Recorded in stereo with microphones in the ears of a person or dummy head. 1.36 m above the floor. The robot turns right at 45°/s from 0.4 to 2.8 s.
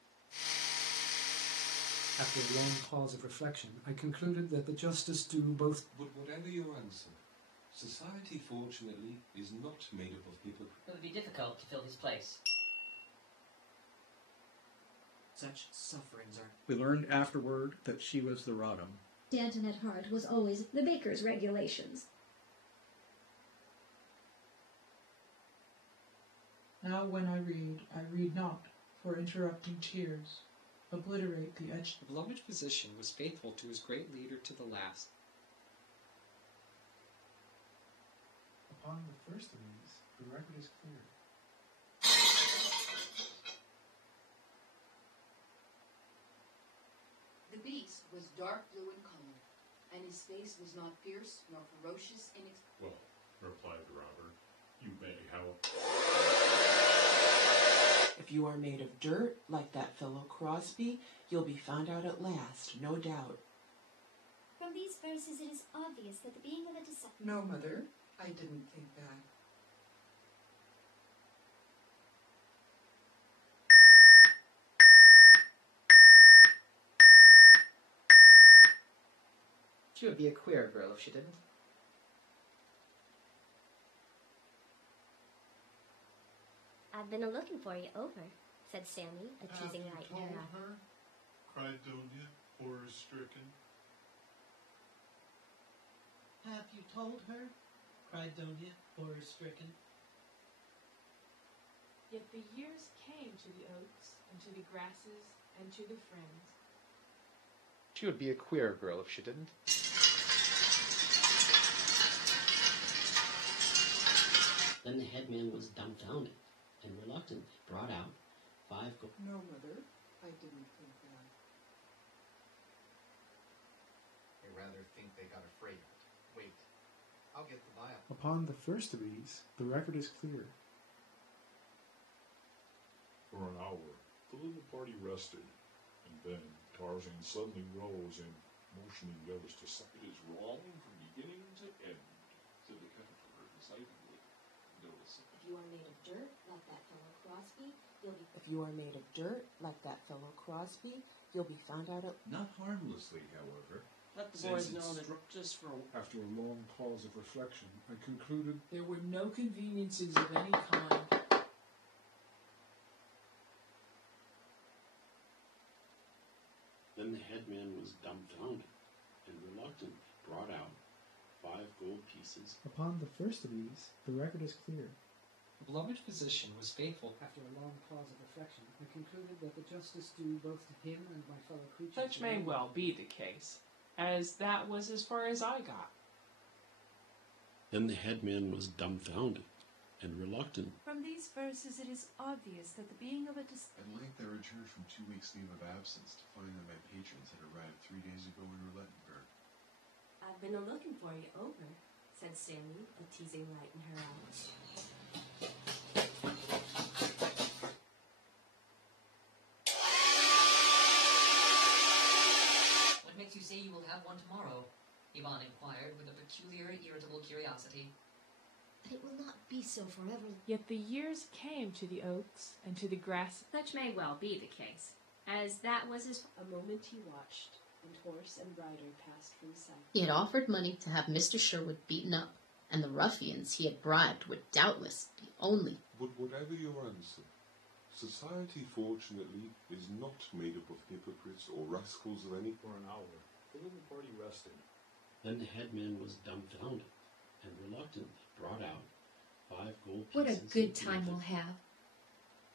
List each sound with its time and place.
2.2 s a man speaking: 55° right (ahead or behind), 1.0 m; by 5.8 s 80° right, 1.0 m
5.9 s a man speaking: 40° right (ahead or behind), 2.5 m
10.9 s a man speaking: 25° right (ahead or behind), 2.5 m
12.4 s a clink: 5° left (ahead or behind), 3.5 m
15.4 s a man speaking: 70° right (ahead or behind), 1.2 m
16.7 s a man speaking: 55° left (ahead or behind), 0.5 m
19.3 s a woman speaking: 55° left (ahead or behind), 0.6 m
20.7 s a woman speaking: 45° left (ahead or behind), 0.5 m
26.8 s a woman speaking: 20° left (ahead or behind), 1.5 m
32.0 s a man speaking: 40° left (ahead or behind), 0.8 m
38.7 s a man speaking: 10° left (ahead or behind), 3.5 m
42.0 s breaking glass: centre (ahead or behind), 3 m
47.5 s a woman speaking: 10° left (ahead or behind), 3 m
52.8 s a man speaking: 70° right (ahead or behind), 2.5 m
55.6 s a hair dryer: 25° left (ahead or behind), 0.8 m
58.2 s a woman speaking: 5° right (ahead or behind), 1.4 m
64.6 s a woman speaking: 30° left (ahead or behind), 0.9 m
67.2 s a woman speaking: 5° right (ahead or behind), 3.5 m
73.7 s an alarm: 65° left (ahead or behind), 0.7 m
80.0 s a man speaking: 80° right, 1.8 m
86.9 s a woman speaking: 10° right (ahead or behind), 0.7 m
89.5 s a man speaking: 65° right (ahead or behind), 2 m
96.4 s a man speaking: 55° right (ahead or behind), 2.0 m
102.1 s a woman speaking: 5° left (ahead or behind), 3 m
108.0 s a man speaking: 10° right (ahead or behind), 0.6 m
109.7 s a chime: 15° right (ahead or behind), 0.6 m
114.8 s a man speaking: 30° left (ahead or behind), 1.8 m
119.2 s a woman speaking: 20° left (ahead or behind), 2.5 m
124.4 s a man speaking: 10° right (ahead or behind), 3.5 m
128.1 s a man speaking: 40° left (ahead or behind), 0.7 m
133.3 s a man speaking: 5° right (ahead or behind), 2.5 m
139.9 s a man speaking: centre (ahead or behind), 3 m
145.3 s a woman speaking: 25° left (ahead or behind), 2.5 m
148.3 s a woman speaking: 20° left (ahead or behind), 0.7 m
152.2 s a man speaking: 60° right (ahead or behind), 1.0 m
154.2 s a woman speaking: centre (ahead or behind), 1.4 m
155.9 s a man speaking: 50° right (ahead or behind), 1.5 m
158.7 s a woman speaking: 10° right (ahead or behind), 1.4 m
160.2 s knocking: 25° left (ahead or behind), 0.8 m
167.0 s a man speaking: 15° left (ahead or behind), 2.5 m
172.6 s a man speaking: 40° left (ahead or behind), 0.6 m
175.6 s a man speaking: 30° right (ahead or behind), 1.7 m
177.2 s a man speaking: 40° right (ahead or behind), 1.1 m
182.0 s a woman speaking: 25° right (ahead or behind), 0.8 m
187.7 s a man speaking: 40° right (ahead or behind), 0.5 m
190.9 s a woman speaking: 10° right (ahead or behind), 0.8 m
193.8 s a man speaking: 5° right (ahead or behind), 2 m
200.2 s a woman speaking: 50° right (ahead or behind), 1.8 m
204.0 s running footsteps: 50° right (ahead or behind), 2 m; by 207.8 s 15° left (ahead or behind), 2 m
209.7 s a hair dryer: 35° left (ahead or behind), 3 m
213.0 s a man speaking: 25° right (ahead or behind), 2.5 m
218.8 s a woman speaking: 55° right (ahead or behind), 0.8 m
220.5 s a woman speaking: 5° right (ahead or behind), 0.5 m
223.5 s a woman speaking: 50° left (ahead or behind), 0.6 m
226.4 s a woman speaking: 45° left (ahead or behind), 2.5 m
229.9 s a woman speaking: 20° left (ahead or behind), 0.7 m
235.9 s a man speaking: 15° right (ahead or behind), 0.9 m
242.6 s a man speaking: 10° right (ahead or behind), 1.7 m
245.2 s a man speaking: 35° left (ahead or behind), 2.5 m
250.1 s a woman speaking: 50° left (ahead or behind), 0.9 m